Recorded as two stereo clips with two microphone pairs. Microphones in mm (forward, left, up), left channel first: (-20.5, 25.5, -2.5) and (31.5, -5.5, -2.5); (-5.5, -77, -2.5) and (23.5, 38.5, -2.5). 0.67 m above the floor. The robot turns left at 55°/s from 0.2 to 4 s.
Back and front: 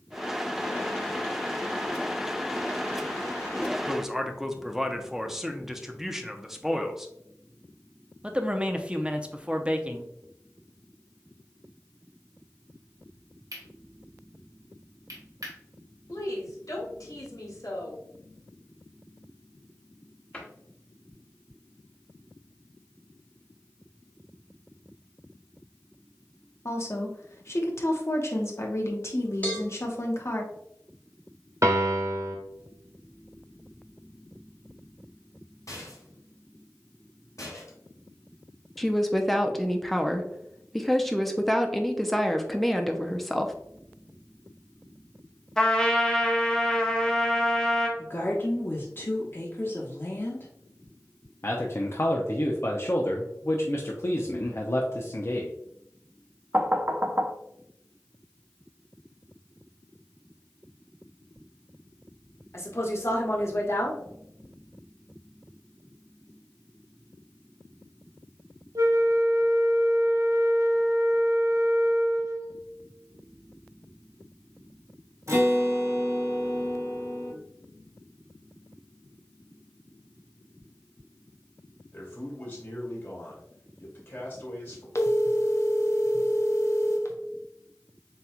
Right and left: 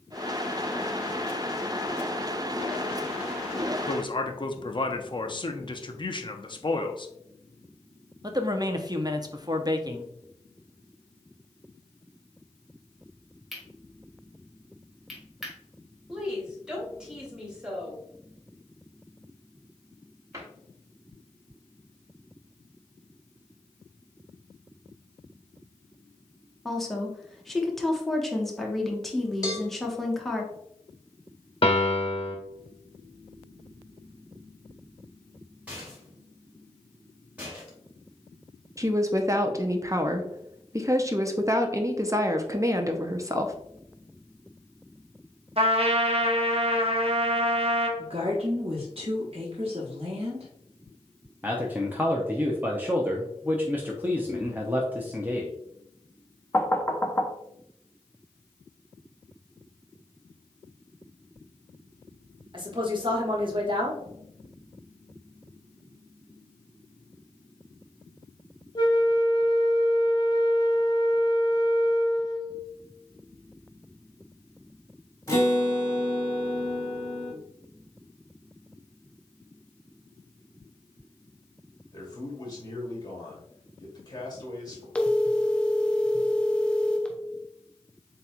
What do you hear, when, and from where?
3.9 s a man speaking: 105° right, 0.6 m; by 7.1 s 110° right, 0.6 m
8.2 s a man speaking: 35° left, 0.6 m
13.5 s cutlery clinking: 15° right, 1.5 m
16.1 s a woman speaking: 160° left, 2.0 m
20.3 s a cupboard door: 95° left, 1.2 m
26.6 s a woman speaking: 170° left, 1.0 m
29.4 s a cowbell: 150° right, 1.8 m
31.6 s a piano: 60° right, 1.2 m
35.7 s a rattle: 155° left, 2.5 m
38.8 s a woman speaking: 60° left, 0.6 m
45.6 s a trumpet: 70° left, 0.8 m
48.0 s a woman speaking: 105° left, 1.0 m
51.4 s a man speaking: 145° left, 0.7 m
56.5 s knocking: 50° right, 0.6 m
62.5 s a woman speaking: 115° left, 1.2 m
68.8 s a flute: 50° right, 0.6 m
75.3 s a guitar: 40° right, 1.8 m
81.9 s a man speaking: 155° right, 2.5 m
85.0 s a phone ringing: straight behind, 0.7 m